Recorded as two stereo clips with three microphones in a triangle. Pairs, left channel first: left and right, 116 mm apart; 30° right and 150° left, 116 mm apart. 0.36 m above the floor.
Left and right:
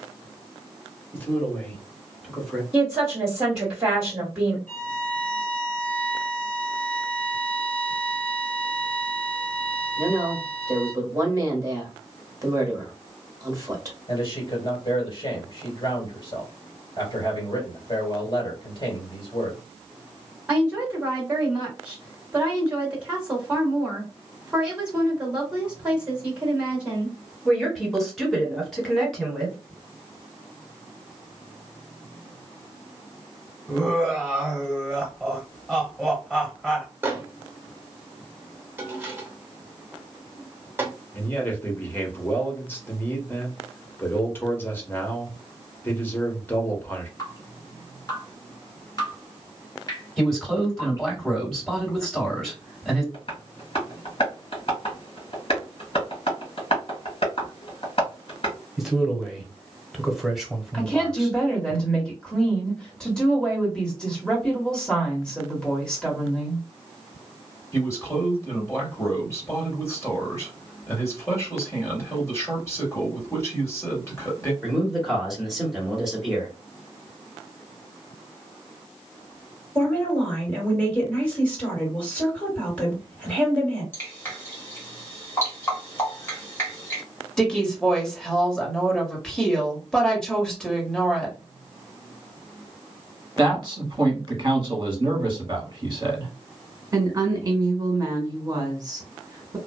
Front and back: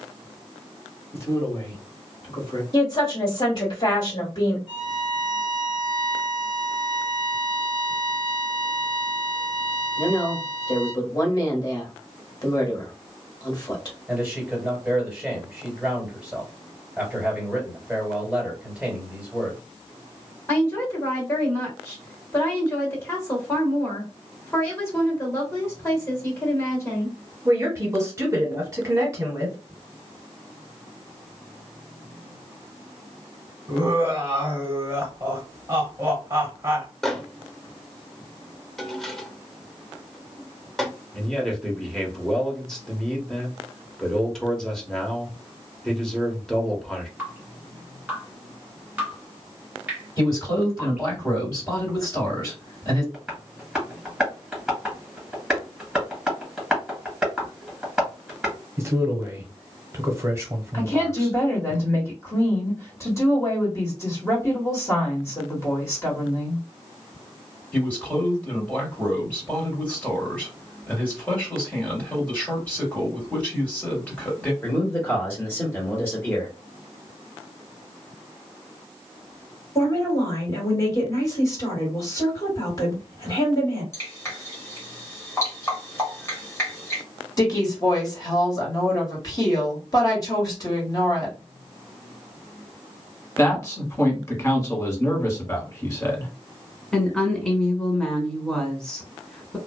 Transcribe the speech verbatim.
He threw it away. Took a friend. He had such an eccentric fashion of being... No, no. There was but one man there. The murderer. On foot. And as she could not bear the shame, she drowned herself, after having written a farewell letter containing these words. I enjoyed the ride very much, but I enjoyed the castle far more, for it was one of the loveliest places you could imagine. Were your people stupid enough to connect him with? And yet, if they behaved well against the Mede then, but ill towards us now, they deserve double punishment. He was clothed in a black robe spotted with stars, and his... He threw it away, took a fresh one from the box. I can't do better than to make it clean, to do away with these disreputable signs, said the boy stubbornly. He was clothed in a black robe spotted with stars, and his fleshless hand held the sharp sickle with which he is said to cut down. Remove the cause and the symptom will disappear. Form in a line, and when they get nicely started, we'll circle about them and hem them in. Dickie's voice held a note of appeal, but I chose to ignore it. That's a point the council is nervous about, he said. An unamiable man he was.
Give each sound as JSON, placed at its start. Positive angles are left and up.
{"t": 1.1, "sound": "a man speaking", "azimuth_deg": 25, "distance_m": 1.0}
{"t": 2.7, "sound": "a woman speaking", "azimuth_deg": -15, "distance_m": 1.5}
{"t": 4.7, "sound": "a violin", "azimuth_deg": 15, "distance_m": 1.9}
{"t": 10.0, "sound": "a woman speaking", "azimuth_deg": -55, "distance_m": 1.1}
{"t": 14.1, "sound": "a man speaking", "azimuth_deg": 70, "distance_m": 2.0}
{"t": 20.5, "sound": "a woman speaking", "azimuth_deg": -30, "distance_m": 1.4}
{"t": 27.4, "sound": "a woman speaking", "azimuth_deg": 175, "distance_m": 1.2}
{"t": 33.7, "sound": "laughter", "azimuth_deg": 180, "distance_m": 1.1}
{"t": 37.0, "sound": "a microwave", "azimuth_deg": -105, "distance_m": 0.7}
{"t": 41.1, "sound": "a man speaking", "azimuth_deg": 45, "distance_m": 0.8}
{"t": 47.2, "sound": "dripping", "azimuth_deg": 80, "distance_m": 1.7}
{"t": 50.2, "sound": "a man speaking", "azimuth_deg": 5, "distance_m": 2.0}
{"t": 53.1, "sound": "tapping", "azimuth_deg": 65, "distance_m": 1.9}
{"t": 58.8, "sound": "a man speaking", "azimuth_deg": -175, "distance_m": 0.9}
{"t": 60.7, "sound": "a woman speaking", "azimuth_deg": 10, "distance_m": 1.4}
{"t": 67.7, "sound": "a man speaking", "azimuth_deg": 35, "distance_m": 1.6}
{"t": 74.6, "sound": "a man speaking", "azimuth_deg": -5, "distance_m": 1.3}
{"t": 79.8, "sound": "a woman speaking", "azimuth_deg": 15, "distance_m": 2.0}
{"t": 83.9, "sound": "dripping", "azimuth_deg": 25, "distance_m": 1.3}
{"t": 87.4, "sound": "a woman speaking", "azimuth_deg": 10, "distance_m": 1.2}
{"t": 93.4, "sound": "a man speaking", "azimuth_deg": -75, "distance_m": 1.2}
{"t": 96.9, "sound": "a woman speaking", "azimuth_deg": -105, "distance_m": 0.9}